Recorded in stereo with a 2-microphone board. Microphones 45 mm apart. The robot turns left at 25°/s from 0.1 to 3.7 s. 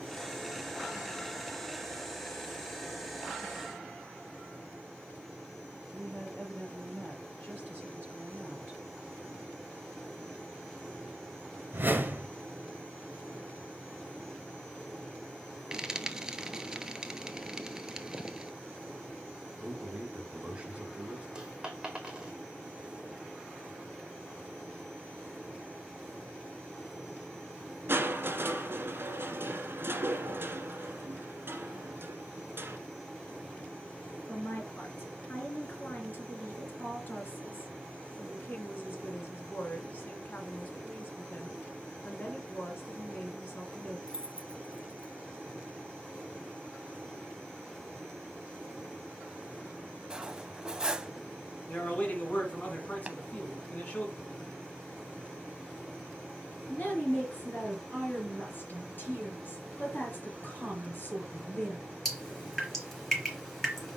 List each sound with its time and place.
5.9 s a woman speaking: 45° left (ahead or behind), 3.5 m
11.7 s a whoosh: 50° right (ahead or behind), 1.2 m
15.7 s frying: 15° right (ahead or behind), 0.6 m
19.6 s a man speaking: 25° right (ahead or behind), 2.5 m
21.4 s a dropped coin: 20° right (ahead or behind), 1.0 m
27.9 s crushing: 60° right (ahead or behind), 1.5 m
34.3 s a woman speaking: 45° left (ahead or behind), 2.5 m
38.2 s a woman speaking: 50° left (ahead or behind), 1.8 m
44.1 s keys jangling: 15° right (ahead or behind), 0.8 m
50.1 s cutlery clinking: 15° right (ahead or behind), 0.5 m
51.7 s a man speaking: 35° left (ahead or behind), 2.5 m
53.1 s tapping: 30° right (ahead or behind), 0.5 m
56.7 s a woman speaking: 45° left (ahead or behind), 4 m
62.0 s dripping: 10° left (ahead or behind), 4 m